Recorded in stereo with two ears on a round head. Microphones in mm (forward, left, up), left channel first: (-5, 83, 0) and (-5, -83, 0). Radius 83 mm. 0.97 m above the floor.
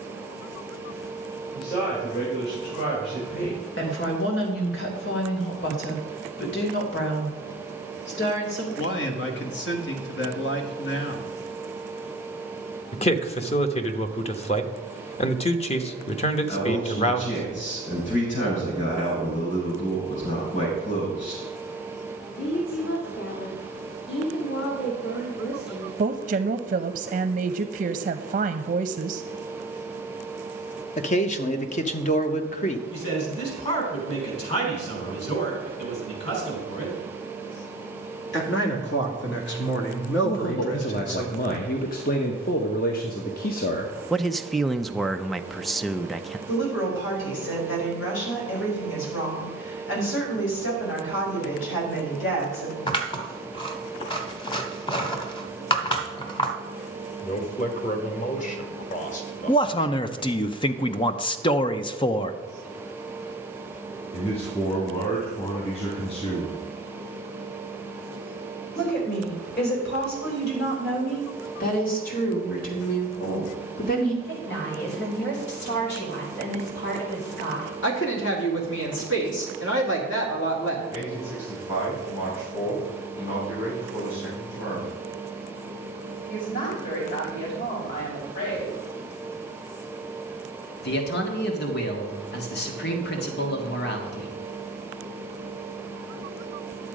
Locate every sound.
1.6 s a man speaking: 60° left (ahead or behind), 5 m
3.8 s a woman speaking: 70° left (ahead or behind), 3 m
8.8 s a man speaking: 65° left (ahead or behind), 1.5 m
12.9 s a man speaking: 35° left (ahead or behind), 1.0 m
16.5 s a man speaking: 45° left (ahead or behind), 5.5 m
22.3 s a woman speaking: 55° left (ahead or behind), 2.5 m
26.0 s a woman speaking: 40° right (ahead or behind), 0.6 m
31.0 s a man speaking: 40° left (ahead or behind), 0.9 m
32.9 s a man speaking: 40° left (ahead or behind), 4.5 m
38.3 s a man speaking: 65° left (ahead or behind), 2.5 m
40.2 s a man speaking: 50° left (ahead or behind), 1.1 m
44.1 s a man speaking: centre (ahead or behind), 0.5 m
46.5 s a woman speaking: 75° left (ahead or behind), 5 m
52.9 s scissors: 25° left (ahead or behind), 1.2 m
57.2 s a man speaking: 40° left (ahead or behind), 1.8 m
59.5 s a man speaking: 25° left (ahead or behind), 0.6 m
64.1 s a man speaking: 35° left (ahead or behind), 2.5 m
68.7 s a woman speaking: 60° left (ahead or behind), 5 m
71.6 s a woman speaking: 50° left (ahead or behind), 3 m
74.2 s a woman speaking: 65° left (ahead or behind), 4 m
77.8 s a woman speaking: 70° left (ahead or behind), 3 m
80.9 s a man speaking: 80° left, 6.5 m
86.3 s a woman speaking: 50° left (ahead or behind), 6 m
90.8 s a man speaking: 60° left (ahead or behind), 1.6 m